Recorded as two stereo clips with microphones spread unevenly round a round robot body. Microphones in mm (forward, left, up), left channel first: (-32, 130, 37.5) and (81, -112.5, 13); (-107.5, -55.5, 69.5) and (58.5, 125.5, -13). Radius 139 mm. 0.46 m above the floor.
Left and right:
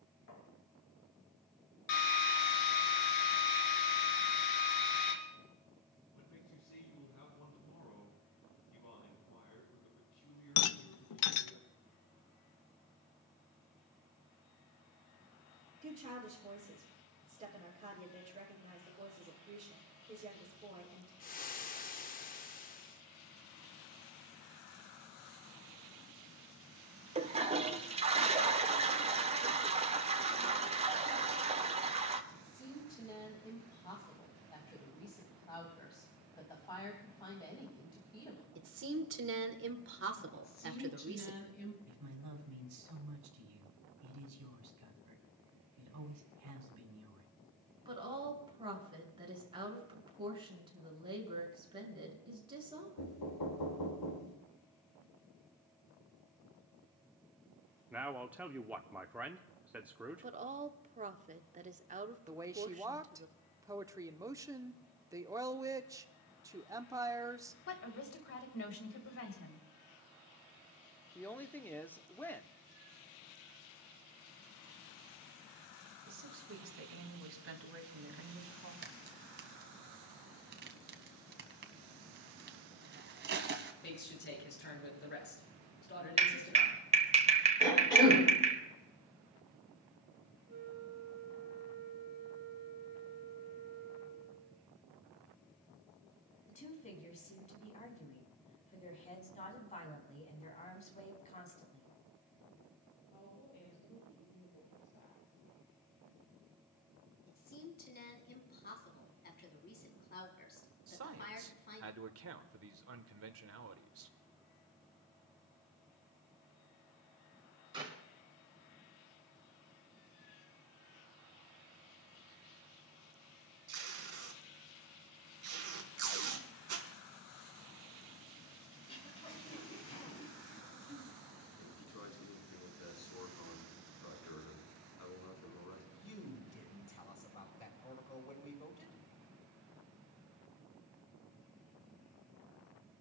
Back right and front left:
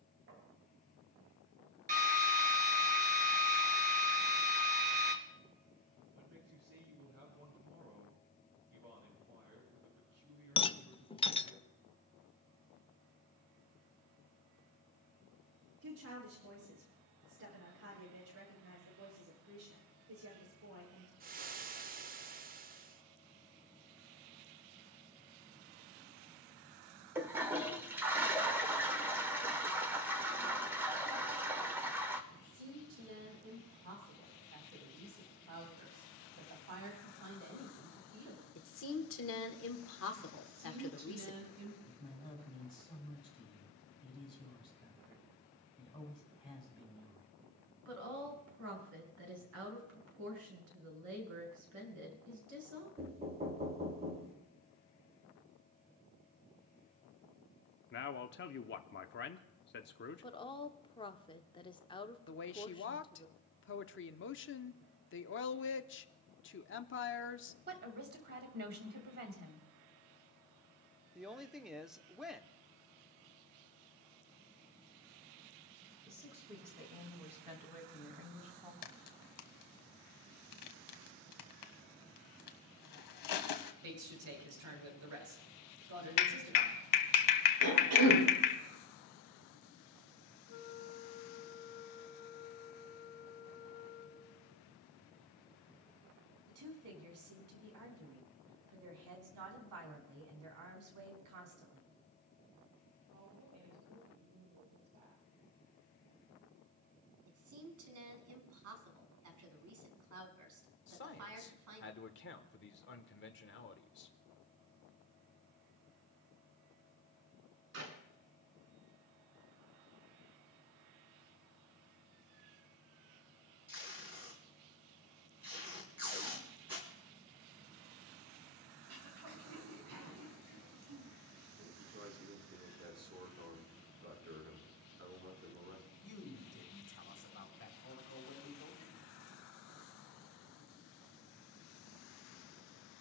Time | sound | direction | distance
0.3 | tapping | 85° left | 7.5 m
1.9 | a drill | 110° left | 3 m
6.1 | a man speaking | 90° left | 5.5 m
10.6 | a rattle | 150° left | 0.5 m
15.8 | a woman speaking | 5° left | 5.5 m
21.2 | frying | 60° left | 0.8 m
27.1 | a toilet flushing | 10° right | 1.0 m
32.3 | a woman speaking | 40° left | 3.5 m
38.5 | a woman speaking | 90° right | 1.3 m
40.3 | a woman speaking | 60° left | 10 m
41.9 | a man speaking | 55° right | 4 m
47.9 | a woman speaking | 5° left | 6 m
53.0 | knocking | 105° left | 3.5 m
57.9 | a man speaking | 125° right | 0.8 m
60.2 | a woman speaking | 45° right | 0.9 m
62.3 | a woman speaking | 120° right | 0.8 m
67.7 | a woman speaking | 80° left | 3 m
71.2 | a woman speaking | 30° left | 0.8 m
76.1 | a woman speaking | 30° right | 3.5 m
78.8 | a crack | 120° right | 1.4 m
83.8 | a man speaking | 60° left | 8 m
86.2 | a clap | 130° right | 1.4 m
87.6 | a cough | 40° left | 9.5 m
90.5 | a flute | 110° right | 2.5 m
96.5 | a woman speaking | 50° left | 4.5 m
103.1 | a woman speaking | 65° left | 9.5 m
107.3 | a woman speaking | 60° left | 3.5 m
110.9 | a man speaking | 75° right | 1.3 m
117.7 | a clap | 5° left | 4.5 m
123.7 | tape being pulled | 35° right | 3.5 m
128.8 | throat clearing | 45° left | 4.5 m
131.6 | a man speaking | 95° left | 4.5 m
135.9 | a man speaking | straight behind | 4.5 m